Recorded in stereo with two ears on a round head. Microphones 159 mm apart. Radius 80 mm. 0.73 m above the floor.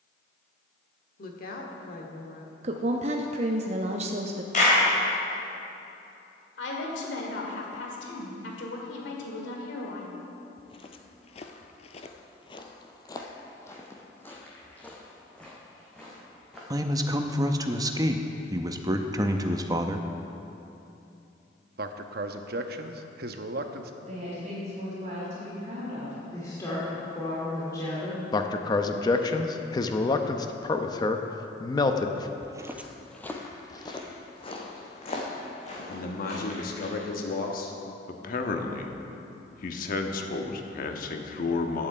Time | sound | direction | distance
1.2 | a woman speaking | 55° left (ahead or behind) | 1.5 m
2.6 | a woman speaking | 40° right (ahead or behind) | 0.6 m
4.5 | a clap | 45° left (ahead or behind) | 4 m
6.6 | a woman speaking | 75° left (ahead or behind) | 2 m
10.6 | footsteps | 30° left (ahead or behind) | 1.2 m
16.7 | a man speaking | 20° right (ahead or behind) | 0.6 m
21.8 | a man speaking | 60° right (ahead or behind) | 0.8 m
24.1 | a woman speaking | 35° right (ahead or behind) | 3 m
26.3 | a woman speaking | 20° left (ahead or behind) | 2.5 m
28.3 | a man speaking | 25° left (ahead or behind) | 0.6 m
32.4 | footsteps | 25° right (ahead or behind) | 0.8 m
35.9 | a man speaking | 55° left (ahead or behind) | 1.0 m
38.1 | a man speaking | 50° left (ahead or behind) | 1.0 m